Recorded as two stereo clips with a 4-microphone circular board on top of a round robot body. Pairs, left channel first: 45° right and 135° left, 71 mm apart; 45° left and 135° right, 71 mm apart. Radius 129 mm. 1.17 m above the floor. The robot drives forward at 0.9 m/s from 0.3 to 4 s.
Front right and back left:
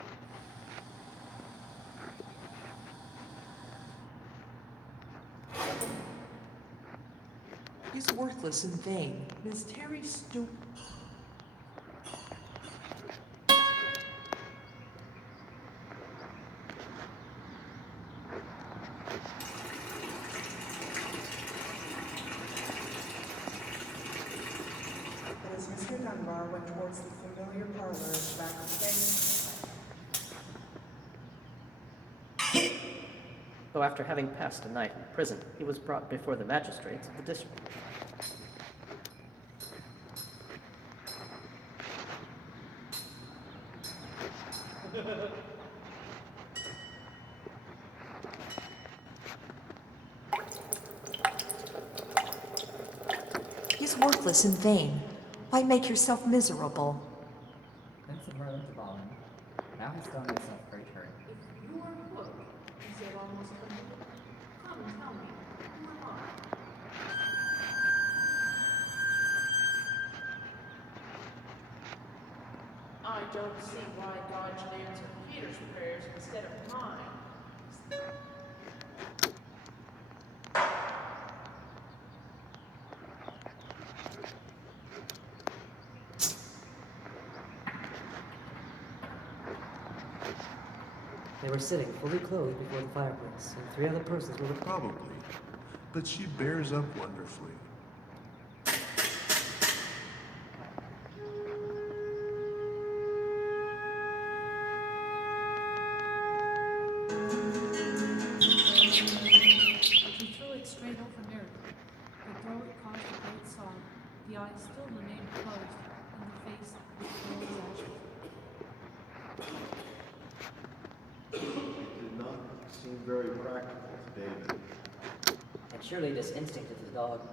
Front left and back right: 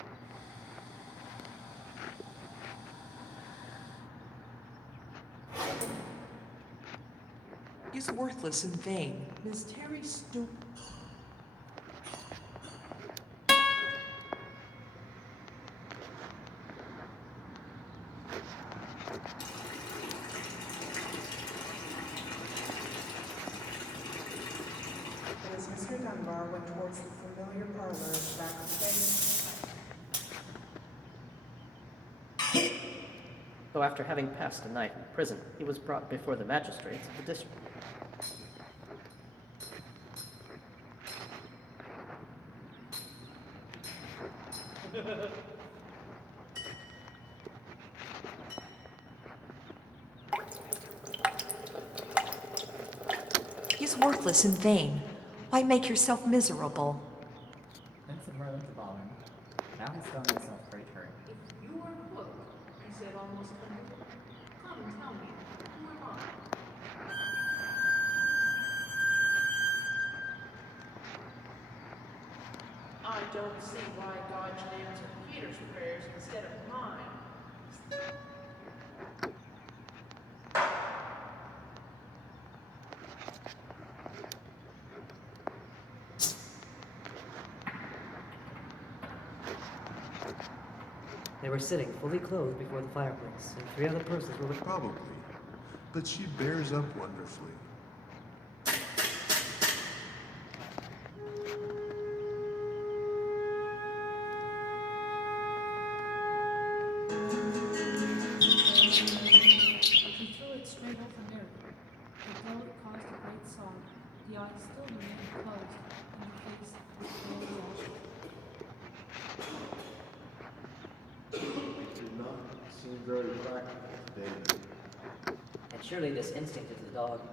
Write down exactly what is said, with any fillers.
Is worthless and vain. Miss Terry Stu... As Mister Dunbar went towards the familiar parlor at the back of the base. Though after having passed a night in prison, he was brought before the magistrates of the district. He's worthless and vain. Why make yourself miserable? Prince of Merlin to Balin. Now he's done himself great hurt. If you are Hook, you said almost completely. Come, tell me, who am I? I don't see why God should answer Peter's prayers instead of mine. They were sitting fully clothed before the fireplace, and three other persons were with them. Probably, but she bears up wonderfully. She threw it straight over her. The throat caused a great sob. The eyes still remained closed, and the face was full of ashes. Very practical, David. And surely this instinct of the dog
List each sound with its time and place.
5.5 s a zipper: 100° right, 2.5 m
7.9 s a woman speaking: 130° left, 0.9 m
9.4 s a woman speaking: 110° right, 1.0 m
10.8 s a cough: 145° right, 6.5 m
13.5 s a guitar: 135° left, 0.5 m
19.4 s a running tap: 25° left, 0.8 m
25.4 s a woman speaking: 50° right, 3 m
27.9 s tape being pulled: 115° right, 1.3 m
32.4 s a gasp: 35° left, 1.1 m
33.7 s a man speaking: 175° left, 0.8 m
38.2 s a clink: 175° right, 2.5 m
44.8 s laughter: 165° left, 1.8 m
46.5 s a clink: 165° right, 3.5 m
50.3 s dripping: 175° left, 0.6 m
53.8 s a woman speaking: 60° right, 0.7 m
58.1 s a man speaking: 75° right, 0.7 m
61.3 s a woman speaking: 175° right, 4 m
67.1 s a violin: 165° right, 2 m
73.0 s a woman speaking: 60° right, 3 m
77.9 s a guitar: 150° right, 0.7 m
80.5 s a gunshot: 90° right, 2 m
86.2 s a whoosh: 55° left, 0.6 m
87.7 s typing on a keyboard: 70° right, 4.5 m
91.4 s a man speaking: 115° left, 0.8 m
94.6 s a man speaking: 10° left, 0.8 m
98.7 s a gunshot: 160° right, 1.5 m
101.2 s a flute: 85° right, 2.5 m
107.1 s a guitar: 140° right, 6.5 m
108.4 s a bird: 70° left, 0.6 m
110.1 s a woman speaking: 135° right, 1.0 m
117.0 s a cough: 105° right, 4.5 m
121.8 s a man speaking: 120° right, 3.5 m
125.7 s a man speaking: 35° right, 1.9 m